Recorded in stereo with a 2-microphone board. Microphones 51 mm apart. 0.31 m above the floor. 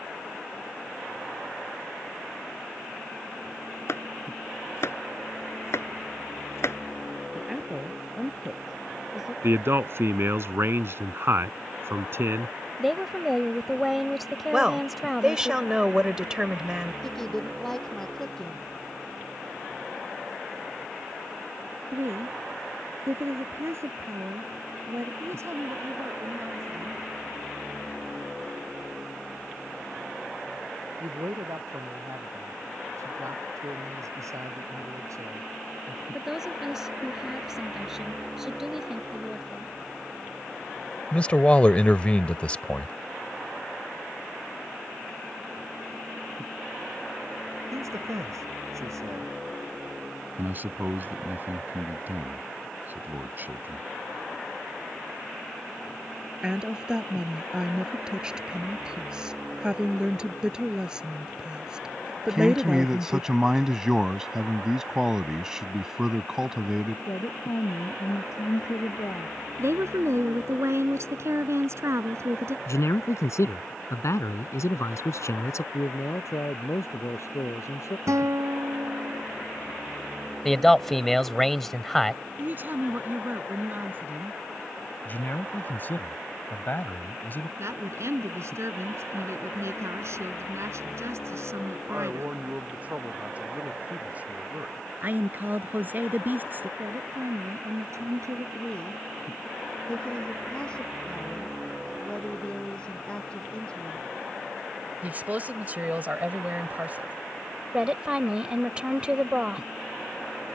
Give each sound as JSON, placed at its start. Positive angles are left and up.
{"t": 3.9, "sound": "chopping", "side_deg": 60}
{"t": 7.3, "sound": "a woman speaking", "side_deg": -10}
{"t": 9.4, "sound": "a man speaking", "side_deg": -50}
{"t": 12.8, "sound": "a woman speaking", "side_deg": 0}
{"t": 14.5, "sound": "a woman speaking", "side_deg": -15}
{"t": 17.0, "sound": "a woman speaking", "side_deg": 10}
{"t": 21.9, "sound": "a woman speaking", "side_deg": -60}
{"t": 25.2, "sound": "a woman speaking", "side_deg": -60}
{"t": 31.0, "sound": "a man speaking", "side_deg": -85}
{"t": 36.1, "sound": "a woman speaking", "side_deg": -10}
{"t": 41.1, "sound": "a man speaking", "side_deg": 25}
{"t": 47.7, "sound": "a man speaking", "side_deg": -80}
{"t": 50.4, "sound": "a man speaking", "side_deg": -40}
{"t": 56.4, "sound": "a woman speaking", "side_deg": -15}
{"t": 62.3, "sound": "a man speaking", "side_deg": -10}
{"t": 67.1, "sound": "a woman speaking", "side_deg": 70}
{"t": 69.6, "sound": "a woman speaking", "side_deg": -65}
{"t": 72.7, "sound": "a man speaking", "side_deg": 70}
{"t": 75.7, "sound": "a man speaking", "side_deg": 70}
{"t": 78.1, "sound": "a guitar", "side_deg": -75}
{"t": 80.5, "sound": "a man speaking", "side_deg": 5}
{"t": 82.4, "sound": "a woman speaking", "side_deg": -40}
{"t": 85.0, "sound": "a man speaking", "side_deg": 40}
{"t": 87.6, "sound": "a woman speaking", "side_deg": -60}
{"t": 91.9, "sound": "a man speaking", "side_deg": -30}
{"t": 95.0, "sound": "a man speaking", "side_deg": -35}
{"t": 96.8, "sound": "a woman speaking", "side_deg": -70}
{"t": 98.5, "sound": "a woman speaking", "side_deg": 20}
{"t": 105.0, "sound": "a man speaking", "side_deg": -35}
{"t": 107.7, "sound": "a woman speaking", "side_deg": -20}